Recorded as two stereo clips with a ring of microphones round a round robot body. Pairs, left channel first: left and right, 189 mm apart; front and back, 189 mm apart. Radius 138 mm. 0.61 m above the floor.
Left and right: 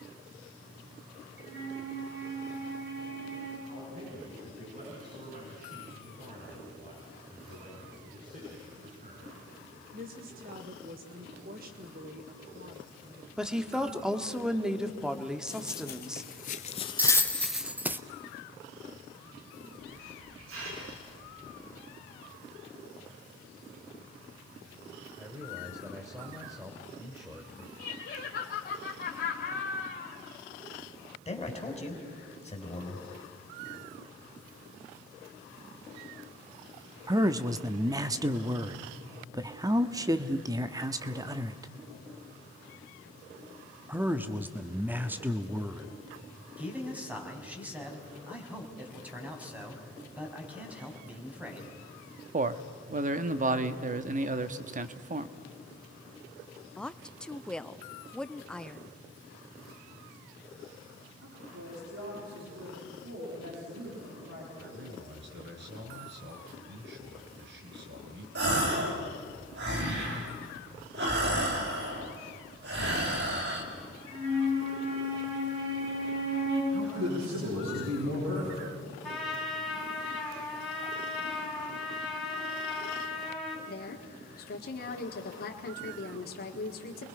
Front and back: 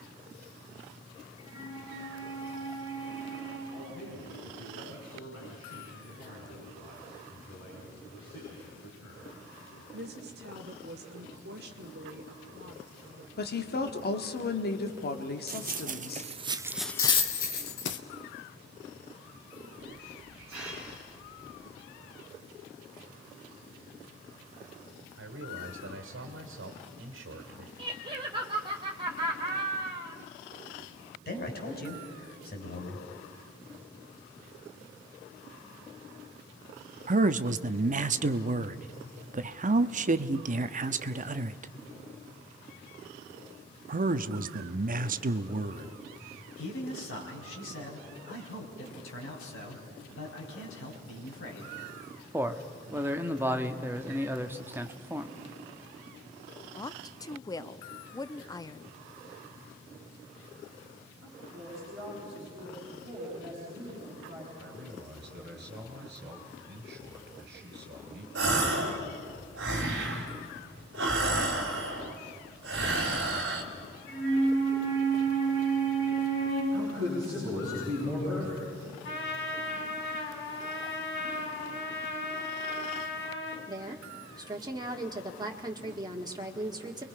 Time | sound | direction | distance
1.4 | a flute | 70° right | 6.5 m
3.7 | a man speaking | 40° right | 7 m
9.9 | a woman speaking | 140° right | 1.9 m
13.4 | a woman speaking | 5° right | 1.7 m
15.5 | running footsteps | 145° left | 1.4 m
17.0 | a bell | 10° right | 2.5 m
19.8 | a hiss | 95° right | 5 m
25.2 | a man speaking | 170° right | 1.9 m
27.8 | laughter | 120° left | 1.2 m
31.2 | a man speaking | 30° left | 4 m
37.1 | a man speaking | 155° right | 0.7 m
43.9 | a man speaking | 170° right | 0.7 m
46.6 | a man speaking | 5° right | 5.5 m
52.3 | a man speaking | 105° right | 0.9 m
56.8 | a woman speaking | 15° left | 0.7 m
61.2 | a woman speaking | 110° right | 7.5 m
64.6 | a man speaking | 135° right | 4.5 m
68.3 | a gasp | 135° right | 2.5 m
74.1 | a flute | 35° right | 8 m
76.7 | a man speaking | 105° right | 7 m
79.0 | a trumpet | straight ahead | 5.5 m
83.7 | a woman speaking | 115° left | 1.7 m